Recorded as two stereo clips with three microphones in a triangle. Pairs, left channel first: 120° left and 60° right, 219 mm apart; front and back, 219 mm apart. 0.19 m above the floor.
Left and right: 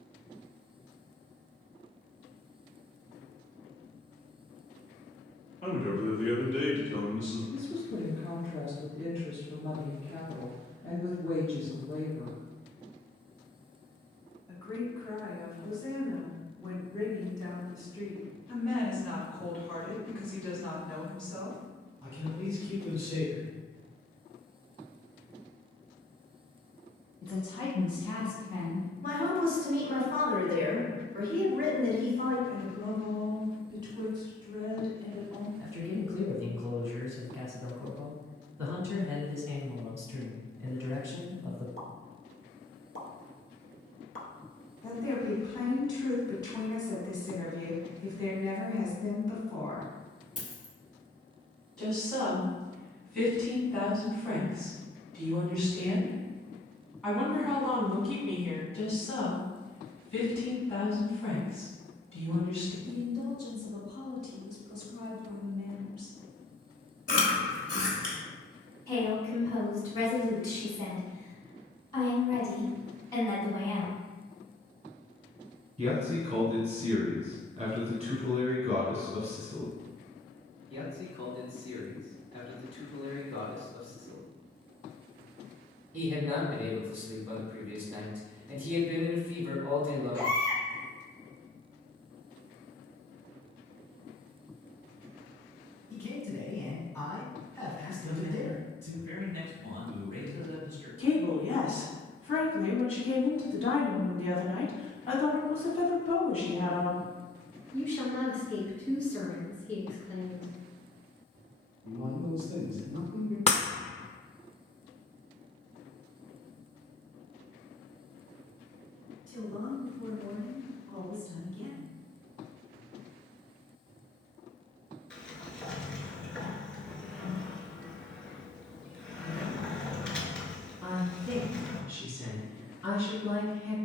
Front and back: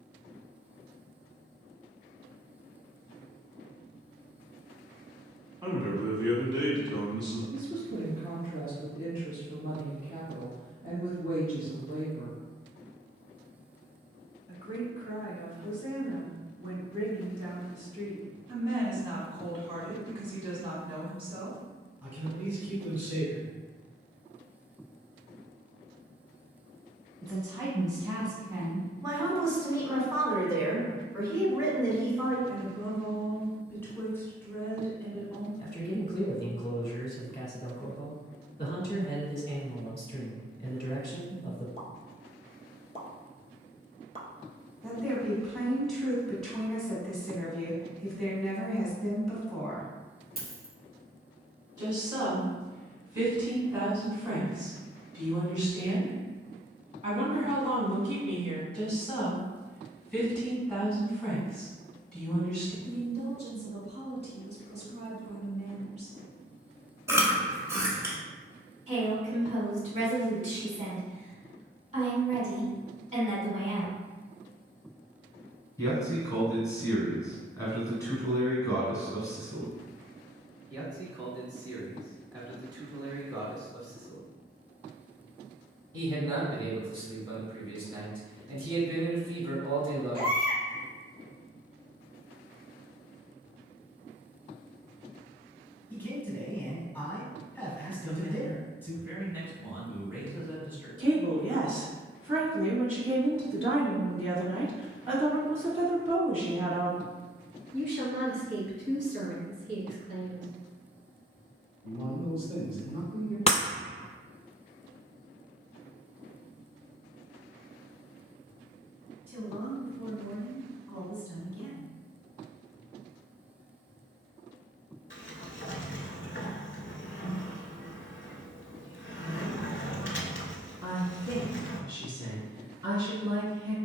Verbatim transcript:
I went over there the other day to tell Missus This was put in contrast with interest for money and capital, and with wages of labor. A great cry of Hosanna went ringing down the street. A man is not cold-hearted because he does not know himself. I can at least keep them sacred. It's a titan's task, Ken. My hope was to meet my father there, for he had written that he thought and above all, betwixt dread and awe. After getting clear of the enclosures of Casa del Corvo, the hunter headed his animal upstream in the direction of the... Let there be plain truth between us at this interview, if there never has been before. Just some fifteen thousand francs. Do you understand? I wonder how long they'll keep me here. Just some fifteen thousand francs. Do you understand? The indulgence of a polity was prescribed by the manners. Pale, composed, resolute, she said, I am ready, and led the way out. Piazzi called it Ceres, after the tutelary goddess of Sicily. Piazzi called it Ceres, after the tutelary goddess of Sicily. He had not been able to sleep on the previous night, and he had been in a fever all day long. He came today, and I have asked him to dinner. To the very next one who raises a district. Cable, yes. Frankly, when she came into the dining room the other night, I thought it was a feather boa she had on. You shall not escape two sermons, he exclaimed. One of those things that nothing you... Till long before morning, all was done again. I think, she said, I should like Hector.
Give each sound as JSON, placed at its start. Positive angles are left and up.
{"t": 5.6, "sound": "a man speaking", "azimuth_deg": 125, "distance_m": 1.3}
{"t": 7.5, "sound": "a woman speaking", "azimuth_deg": 140, "distance_m": 1.9}
{"t": 14.5, "sound": "a woman speaking", "azimuth_deg": 180, "distance_m": 1.2}
{"t": 18.5, "sound": "a woman speaking", "azimuth_deg": -160, "distance_m": 1.6}
{"t": 22.0, "sound": "a man speaking", "azimuth_deg": -115, "distance_m": 1.0}
{"t": 27.2, "sound": "a woman speaking", "azimuth_deg": 140, "distance_m": 1.1}
{"t": 29.0, "sound": "a woman speaking", "azimuth_deg": 110, "distance_m": 1.4}
{"t": 32.5, "sound": "a woman speaking", "azimuth_deg": -60, "distance_m": 1.0}
{"t": 35.6, "sound": "a man speaking", "azimuth_deg": 20, "distance_m": 1.1}
{"t": 41.8, "sound": "a pop", "azimuth_deg": 110, "distance_m": 0.6}
{"t": 44.8, "sound": "a woman speaking", "azimuth_deg": 85, "distance_m": 1.1}
{"t": 50.4, "sound": "a dropped coin", "azimuth_deg": 140, "distance_m": 0.7}
{"t": 51.8, "sound": "a woman speaking", "azimuth_deg": -160, "distance_m": 1.5}
{"t": 57.0, "sound": "a woman speaking", "azimuth_deg": -150, "distance_m": 1.4}
{"t": 58.7, "sound": "a woman speaking", "azimuth_deg": 85, "distance_m": 1.8}
{"t": 62.9, "sound": "a woman speaking", "azimuth_deg": 135, "distance_m": 1.5}
{"t": 67.1, "sound": "chewing", "azimuth_deg": 105, "distance_m": 1.0}
{"t": 68.9, "sound": "a woman speaking", "azimuth_deg": 180, "distance_m": 1.8}
{"t": 75.8, "sound": "a man speaking", "azimuth_deg": -60, "distance_m": 1.2}
{"t": 80.7, "sound": "a man speaking", "azimuth_deg": 135, "distance_m": 1.1}
{"t": 85.9, "sound": "a man speaking", "azimuth_deg": -135, "distance_m": 1.2}
{"t": 90.1, "sound": "a baby crying", "azimuth_deg": 145, "distance_m": 1.0}
{"t": 95.9, "sound": "a man speaking", "azimuth_deg": 65, "distance_m": 1.1}
{"t": 98.0, "sound": "a man speaking", "azimuth_deg": 100, "distance_m": 1.4}
{"t": 101.0, "sound": "a woman speaking", "azimuth_deg": 155, "distance_m": 1.3}
{"t": 107.7, "sound": "a woman speaking", "azimuth_deg": -160, "distance_m": 1.9}
{"t": 111.8, "sound": "a man speaking", "azimuth_deg": 135, "distance_m": 1.9}
{"t": 113.5, "sound": "breaking glass", "azimuth_deg": 65, "distance_m": 0.6}
{"t": 119.3, "sound": "a woman speaking", "azimuth_deg": 105, "distance_m": 1.9}
{"t": 125.1, "sound": "a sliding door", "azimuth_deg": 35, "distance_m": 0.5}
{"t": 130.8, "sound": "a woman speaking", "azimuth_deg": -130, "distance_m": 1.7}